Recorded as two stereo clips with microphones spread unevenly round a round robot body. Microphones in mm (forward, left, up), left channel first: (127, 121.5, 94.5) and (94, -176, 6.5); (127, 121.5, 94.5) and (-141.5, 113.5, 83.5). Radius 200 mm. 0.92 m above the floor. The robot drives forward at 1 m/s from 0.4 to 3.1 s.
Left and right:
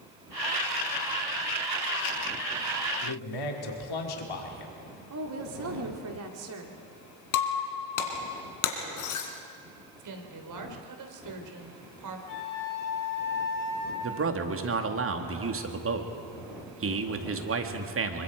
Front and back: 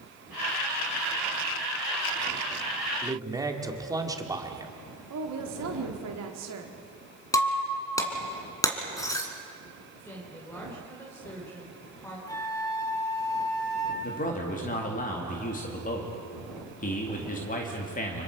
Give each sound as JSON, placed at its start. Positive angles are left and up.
{"t": 3.0, "sound": "a man speaking", "azimuth_deg": 100, "distance_m": 2.0}
{"t": 5.1, "sound": "a woman speaking", "azimuth_deg": -145, "distance_m": 1.8}
{"t": 7.3, "sound": "breaking glass", "azimuth_deg": 80, "distance_m": 2.5}
{"t": 10.0, "sound": "a woman speaking", "azimuth_deg": -80, "distance_m": 3.0}
{"t": 12.3, "sound": "a flute", "azimuth_deg": 80, "distance_m": 3.5}
{"t": 14.0, "sound": "a man speaking", "azimuth_deg": -60, "distance_m": 1.9}